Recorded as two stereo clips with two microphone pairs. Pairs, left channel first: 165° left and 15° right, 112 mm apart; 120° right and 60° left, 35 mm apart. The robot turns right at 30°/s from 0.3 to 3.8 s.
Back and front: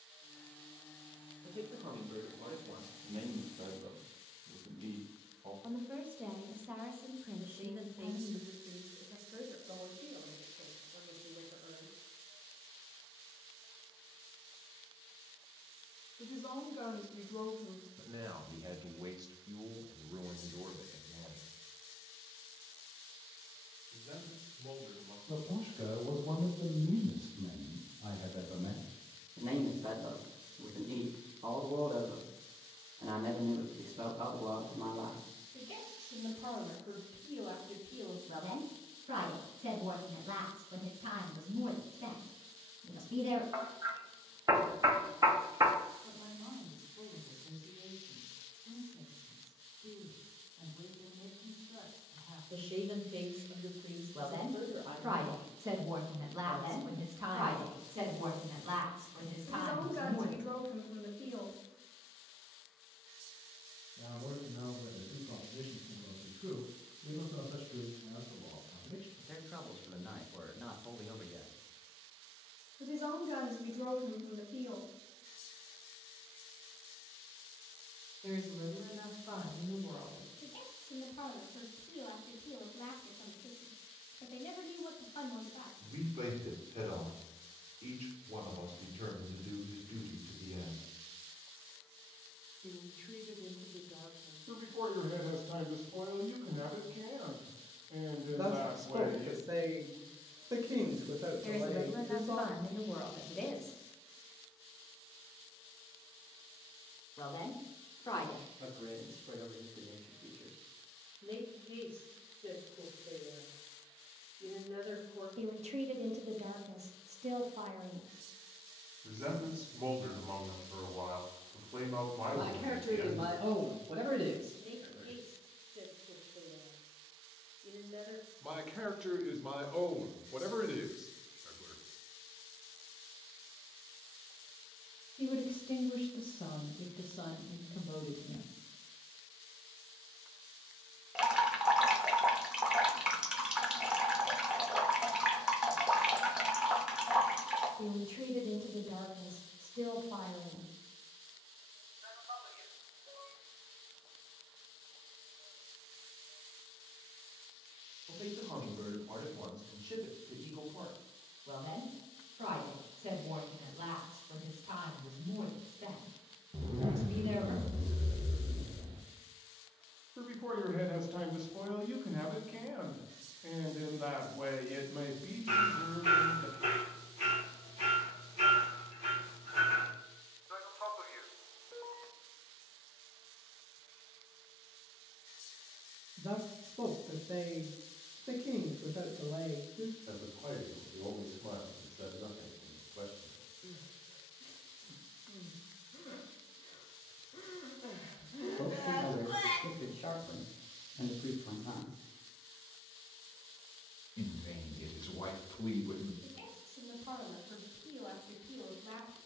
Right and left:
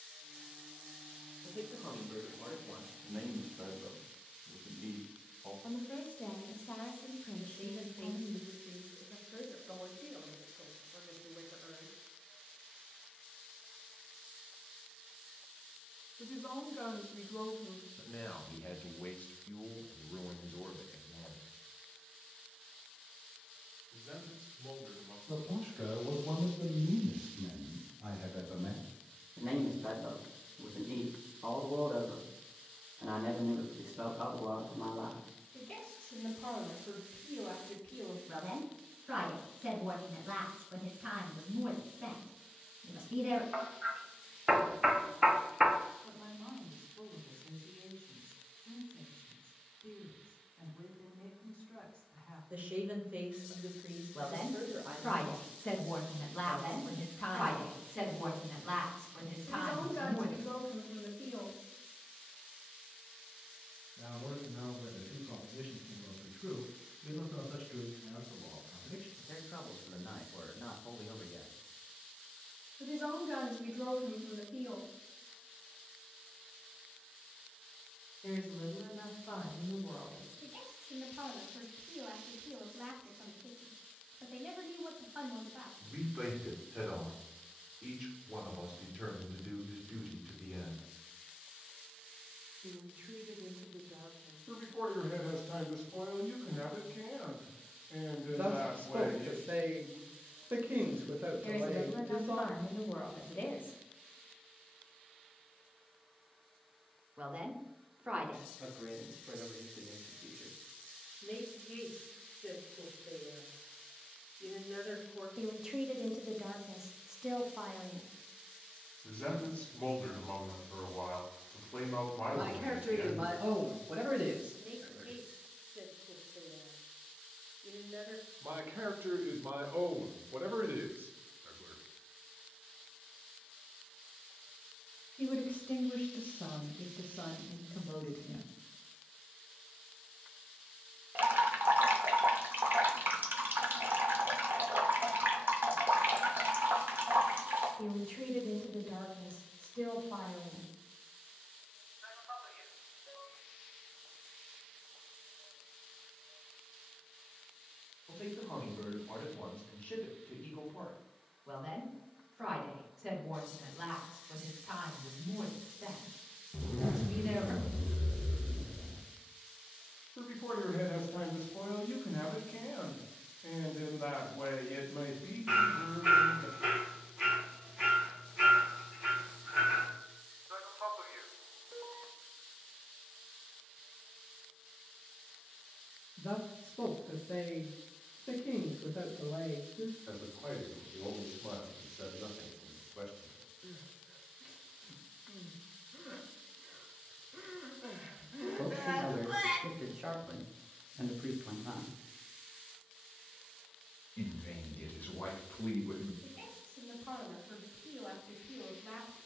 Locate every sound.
1.4 s a man speaking: 60° right, 1.1 m; by 2.9 s 15° right, 1.1 m
3.0 s a man speaking: 10° right, 1.1 m; by 5.5 s 15° left, 1.1 m
5.6 s a woman speaking: 90° right, 0.6 m
7.4 s a woman speaking: 85° right, 0.8 m
9.7 s a woman speaking: 15° right, 0.6 m
16.2 s a woman speaking: 160° right, 0.8 m
18.0 s a man speaking: 70° right, 0.6 m
23.9 s a man speaking: 20° right, 1.5 m
25.3 s a man speaking: 30° right, 1.8 m
29.4 s a man speaking: 5° left, 1.1 m
35.5 s a woman speaking: 40° right, 1.7 m
38.3 s a woman speaking: straight ahead, 1.9 m
43.5 s hammering: straight ahead, 0.6 m
46.0 s a woman speaking: 50° right, 1.5 m
52.5 s a woman speaking: 20° left, 0.8 m
54.1 s a woman speaking: 75° right, 0.6 m
56.5 s a woman speaking: 50° right, 1.5 m
59.5 s a woman speaking: 125° right, 1.3 m
64.0 s a man speaking: straight ahead, 1.8 m
69.2 s a man speaking: 110° right, 0.6 m
72.8 s a woman speaking: straight ahead, 1.9 m
78.2 s a woman speaking: 95° right, 1.1 m
80.4 s a woman speaking: 140° left, 0.8 m
85.8 s a man speaking: 15° right, 1.5 m
92.6 s a woman speaking: 90° left, 0.5 m
94.5 s a man speaking: 35° right, 1.4 m
98.3 s a woman speaking: 40° left, 0.7 m
101.4 s a woman speaking: 110° right, 0.9 m
107.2 s a woman speaking: 110° left, 0.6 m
108.6 s a man speaking: 5° right, 1.0 m
111.2 s a woman speaking: 55° right, 1.4 m
115.4 s a woman speaking: 10° right, 0.6 m
119.0 s a man speaking: 70° right, 1.1 m
122.3 s a man speaking: 10° left, 1.1 m
124.6 s a woman speaking: 10° left, 0.6 m
128.4 s a man speaking: 70° left, 0.6 m
135.2 s a woman speaking: 160° right, 0.8 m
141.2 s dripping: 65° left, 0.5 m
147.8 s a woman speaking: 60° right, 1.6 m
152.0 s a man speaking: 40° right, 1.0 m
158.1 s a man speaking: 70° right, 1.1 m
161.5 s a woman speaking: 20° right, 1.3 m
166.5 s a zipper: 65° right, 0.6 m
170.2 s a man speaking: 100° right, 0.8 m
175.5 s hammering: 10° right, 1.5 m
180.5 s a man speaking: 90° left, 0.6 m
186.2 s a woman speaking: 85° right, 0.6 m
190.1 s a man speaking: 20° right, 1.4 m
193.6 s crying: 130° left, 0.7 m
198.6 s a man speaking: 135° left, 0.8 m
204.2 s a man speaking: 150° right, 0.9 m
206.2 s a woman speaking: 40° right, 1.8 m